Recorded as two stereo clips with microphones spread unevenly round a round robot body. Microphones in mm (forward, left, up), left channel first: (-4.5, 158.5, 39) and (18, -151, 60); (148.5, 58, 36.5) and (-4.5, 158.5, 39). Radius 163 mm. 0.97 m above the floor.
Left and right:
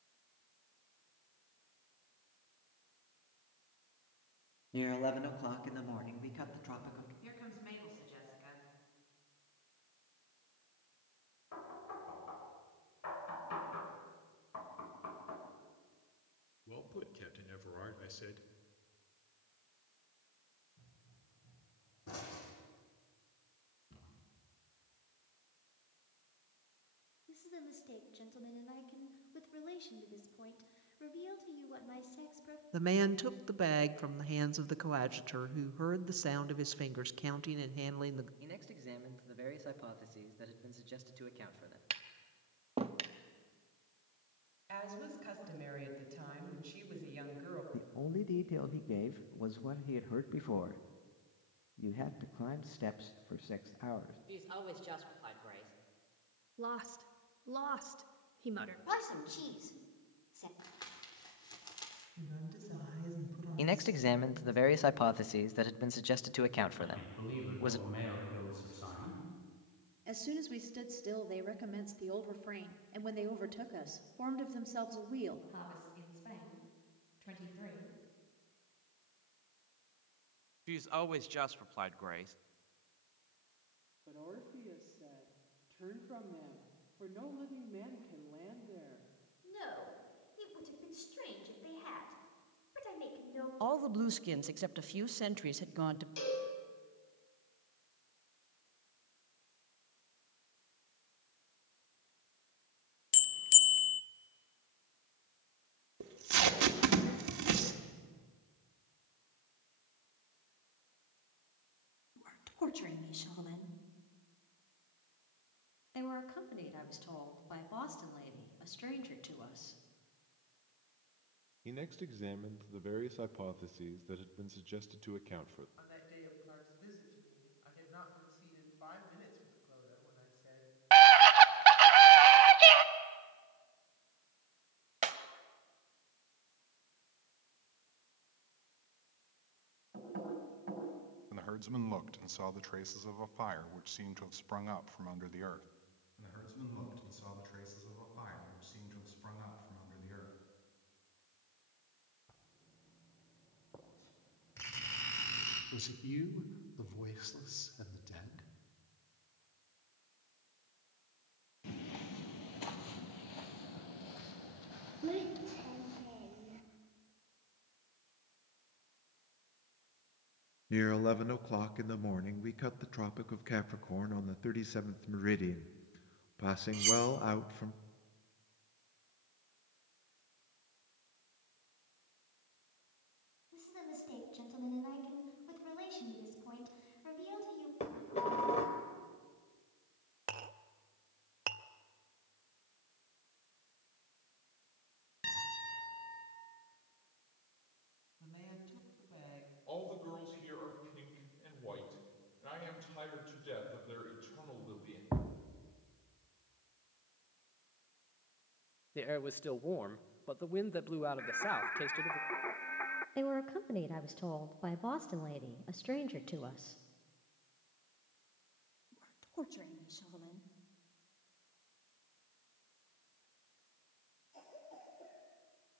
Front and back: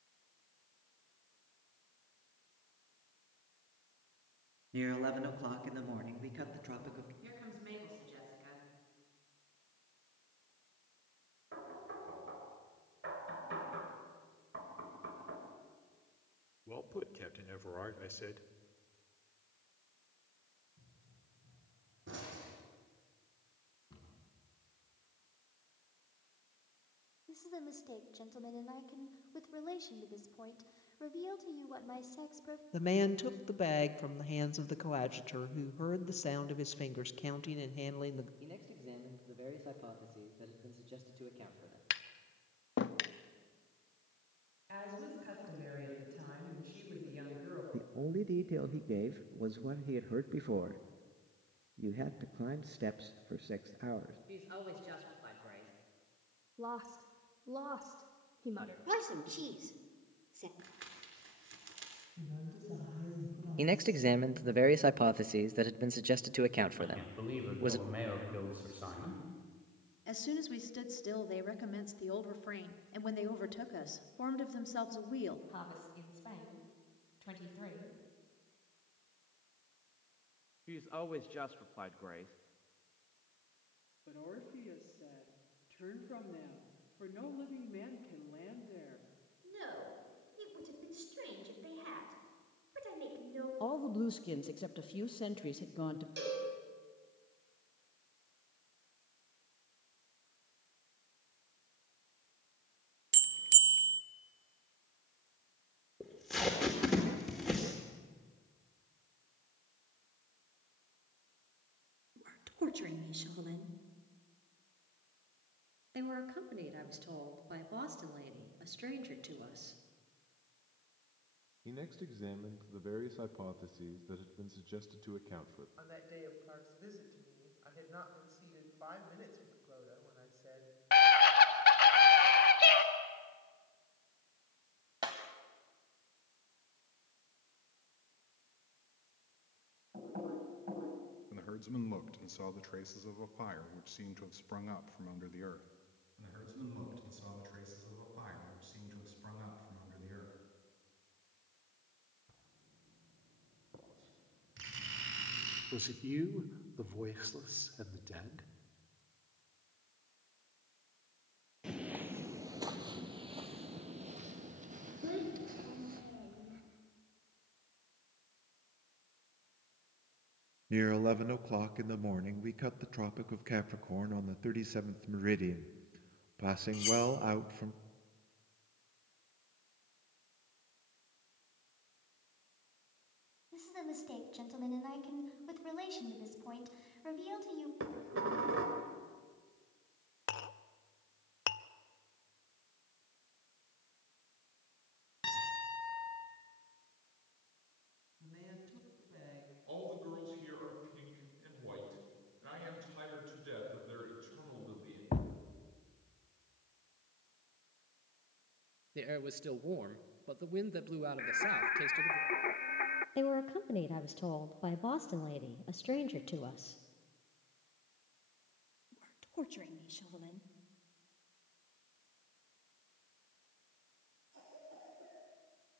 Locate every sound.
4.7 s a man speaking: 170° left, 2.5 m; by 7.1 s 110° left, 3 m
7.2 s a woman speaking: 135° left, 9.5 m
11.5 s knocking: 135° left, 4 m
16.7 s a man speaking: 45° left, 2.5 m
20.8 s a pop: 140° left, 7.5 m
23.9 s a cupboard door: 35° left, 9.5 m
27.3 s a woman speaking: 40° left, 3 m
32.7 s a woman speaking: 65° right, 1.0 m
38.4 s a man speaking: 145° right, 2 m
41.9 s tapping: 15° right, 1.0 m
44.7 s a woman speaking: 150° right, 5.5 m
47.7 s a man speaking: 115° left, 0.9 m
54.3 s a woman speaking: 160° right, 4 m
56.6 s a woman speaking: 140° right, 1.4 m
58.9 s a woman speaking: 100° left, 3.5 m
60.6 s crumpling: 170° left, 3.5 m
62.2 s a woman speaking: 145° right, 5.5 m
63.6 s a man speaking: 100° left, 0.8 m
66.8 s a man speaking: 65° left, 5 m
70.1 s a woman speaking: 20° right, 2 m
75.5 s a woman speaking: 30° left, 5.5 m
80.7 s a woman speaking: 120° right, 0.6 m
84.1 s a woman speaking: 5° right, 2.5 m
89.4 s a woman speaking: 145° left, 5 m
93.6 s a woman speaking: 100° right, 1.0 m
96.2 s a cowbell: 125° left, 8.5 m
103.1 s a bell: 145° left, 0.6 m
106.0 s tape being pulled: 125° right, 1.9 m
112.2 s a woman speaking: 125° left, 2.5 m
115.9 s a woman speaking: 120° left, 3 m
121.7 s a man speaking: 150° right, 0.8 m
125.8 s a woman speaking: 75° left, 6 m
130.9 s a scream: 85° right, 1.5 m
135.0 s breaking glass: 145° right, 1.1 m
139.9 s knocking: 145° right, 6 m
141.3 s a man speaking: 80° right, 0.9 m
146.2 s a man speaking: 150° left, 6.5 m
152.3 s writing: 175° left, 4 m
155.7 s a man speaking: 65° left, 2 m
161.6 s footsteps: 60° left, 1.6 m; by 166.0 s 110° left, 3 m
165.0 s a child speaking: 155° right, 2 m
170.7 s a man speaking: 135° left, 0.8 m
176.7 s cutlery clinking: 60° right, 1.0 m
183.5 s a woman speaking: 55° left, 7 m
187.8 s dishes clattering: 165° left, 2.5 m
190.3 s a clink: 25° right, 0.6 m
195.2 s a piano: 30° left, 9 m
198.2 s a woman speaking: 170° left, 7.5 m
199.7 s a man speaking: 165° left, 5.5 m
205.1 s a thud: 15° right, 0.9 m
208.9 s a man speaking: 175° left, 0.7 m
211.2 s singing: 10° left, 0.7 m
213.2 s a woman speaking: 15° left, 1.1 m
218.9 s a woman speaking: 15° left, 2.0 m
224.3 s a cough: 160° left, 3.5 m